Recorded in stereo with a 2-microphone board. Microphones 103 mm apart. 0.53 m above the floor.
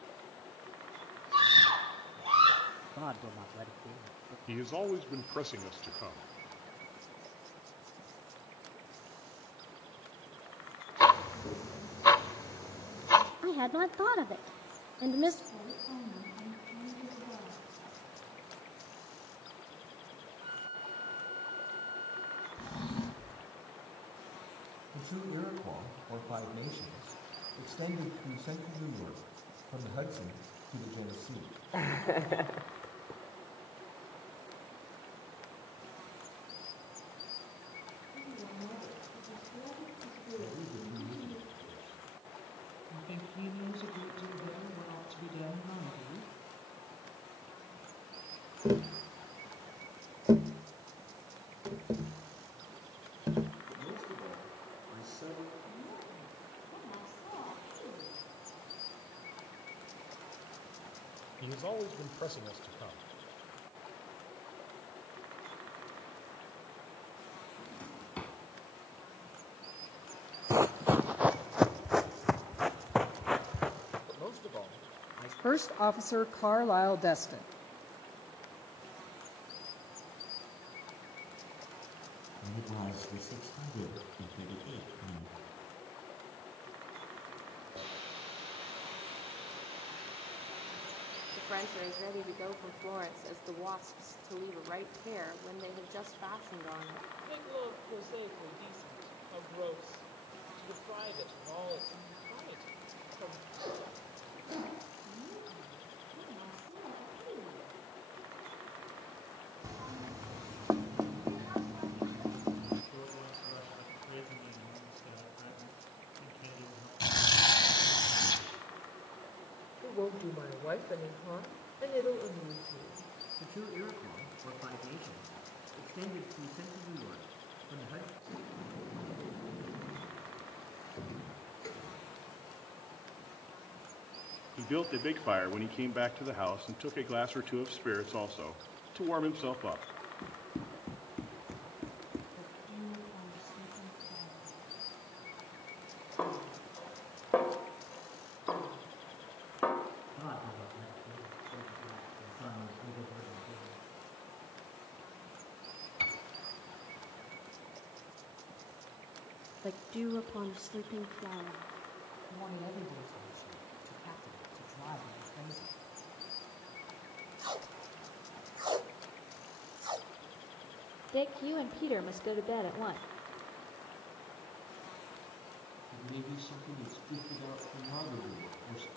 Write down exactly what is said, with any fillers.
He has always been pressing us to come. I had not thought of it. And Miss The two Iroquois, or Five Nations, extended through central New York, from the Hudson to the Genesee. You think he knows a great deal better what ought to be done than I do? But most of all, I sever. He has always been pressing us to come. But most of all, I... First Officer Carlisle Destin. When it was the six hundred thirty-eighth minute. The French are as ready to go from Florence as the wasps to leave a ripe pear when they have just fastened on it. Make love prosaically decent. How gross. To deprive it of all its impropriety. How... Throat wants to rush like crazy right now. I'm just, uh, I, I can't even help it. It won't do my wife any harm, and it'll amuse me. The two Iroquois, or Five Nations, extended through central New York, from the Hudson. He built a big fire when he came back to the house and took a glass or two of spirits also, to warm himself up. The dew upon the sleeping God will not let David's pleasure last when Son is overburdened bosom. Like dew upon a sleeping flower. He wanted every day's notion to captivate, to drive men crazy. Dick, you and Peter must go to bed at once. It may be something that's drifted out from Rotterdam or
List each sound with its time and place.
1.3 s a scream: 55° right (ahead or behind), 3.5 m; by 2.7 s 70° right (ahead or behind), 1.9 m
3.0 s a man speaking: 30° right (ahead or behind), 0.7 m
4.5 s a man speaking: 5° right (ahead or behind), 1.1 m
11.0 s ticking: 35° left (ahead or behind), 0.5 m
13.4 s a woman speaking: 40° right (ahead or behind), 0.8 m
15.5 s a woman speaking: 20° left (ahead or behind), 6 m
20.4 s a flute: 75° right (ahead or behind), 1.8 m
22.6 s a drawer: 55° left (ahead or behind), 1.0 m
24.9 s a man speaking: 55° right (ahead or behind), 3.5 m
31.7 s laughter: 25° left (ahead or behind), 1.3 m
38.1 s a woman speaking: 40° left (ahead or behind), 7 m
40.4 s a man speaking: 80° right, 6 m
42.9 s a woman speaking: 65° left (ahead or behind), 5 m
48.6 s tapping: 35° right (ahead or behind), 0.6 m
53.7 s a man speaking: 40° right (ahead or behind), 6.5 m
55.7 s a woman speaking: 75° left (ahead or behind), 5.5 m
61.4 s a man speaking: 55° left (ahead or behind), 1.8 m
67.6 s a drawer: 15° left (ahead or behind), 1.8 m
70.5 s running footsteps: 30° right (ahead or behind), 0.8 m; by 74.0 s 5° left (ahead or behind), 2.5 m
74.1 s a man speaking: 30° left (ahead or behind), 1.5 m
75.4 s a woman speaking: 30° left (ahead or behind), 0.7 m
82.4 s a man speaking: 80° left, 5.5 m
87.8 s a hiss: 70° right (ahead or behind), 8.5 m
91.4 s a woman speaking: 30° right (ahead or behind), 1.4 m
97.3 s a woman speaking: 65° right (ahead or behind), 2.0 m
103.5 s a zipper: 45° right (ahead or behind), 8.5 m
105.0 s a woman speaking: 70° right (ahead or behind), 6 m
109.6 s knocking: 35° right (ahead or behind), 0.6 m
112.9 s a man speaking: 70° left (ahead or behind), 5.5 m
117.0 s tearing paper: 45° left (ahead or behind), 2.5 m
119.8 s a woman speaking: 20° left (ahead or behind), 2.5 m
123.4 s a man speaking: 20° right (ahead or behind), 5 m
128.2 s a sliding door: 35° left (ahead or behind), 3.5 m
134.6 s a man speaking: 10° right (ahead or behind), 1.2 m
140.2 s running footsteps: 40° left (ahead or behind), 2.5 m; by 142.3 s 40° right (ahead or behind), 1.7 m
142.4 s a woman speaking: 75° left (ahead or behind), 4 m
146.2 s a snare drum: 15° left (ahead or behind), 2.5 m
150.2 s a man speaking: 10° left (ahead or behind), 5.5 m
156.0 s a piano: 85° right, 1.3 m
159.6 s a woman speaking: 5° right (ahead or behind), 1.1 m
162.3 s a man speaking: 30° left (ahead or behind), 3.5 m
167.4 s tape being pulled: 50° right (ahead or behind), 0.7 m
171.1 s a woman speaking: 50° left (ahead or behind), 1.2 m
175.9 s a man speaking: 60° left (ahead or behind), 5 m